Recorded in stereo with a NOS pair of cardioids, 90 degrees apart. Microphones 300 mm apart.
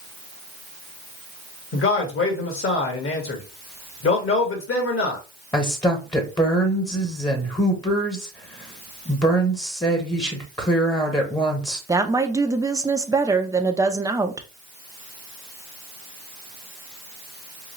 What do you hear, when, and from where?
1.7 s a man speaking: 45° left, 1.8 m
5.5 s a woman speaking: 15° left, 1.2 m
11.9 s a woman speaking: 10° right, 0.7 m